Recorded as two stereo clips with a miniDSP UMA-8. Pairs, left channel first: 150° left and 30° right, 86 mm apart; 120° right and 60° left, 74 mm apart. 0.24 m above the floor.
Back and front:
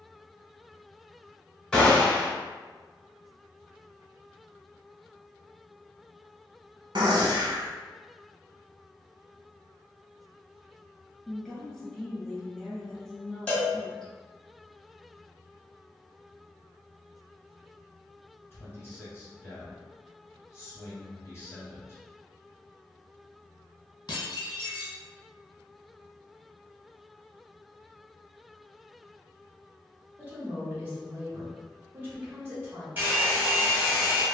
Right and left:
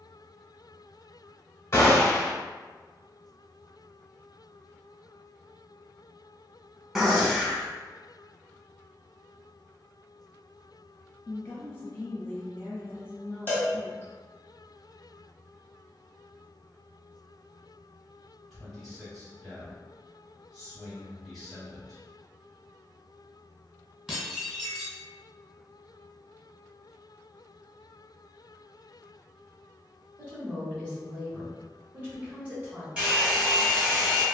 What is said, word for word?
Guys being really very that is not cute. twenty-six down. Swing descendant. Such a mode is labor, which becomes at times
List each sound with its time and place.
1.7 s a gunshot: 135° right, 1.0 m
7.0 s a gunshot: 25° right, 0.8 m
11.2 s a woman speaking: 130° right, 1.4 m
13.5 s a cowbell: 150° right, 1.3 m
18.5 s a man speaking: 150° left, 1.8 m
24.1 s dishes clattering: 140° left, 1.6 m
30.2 s a woman speaking: 10° left, 1.6 m
33.0 s a hair dryer: straight ahead, 1.4 m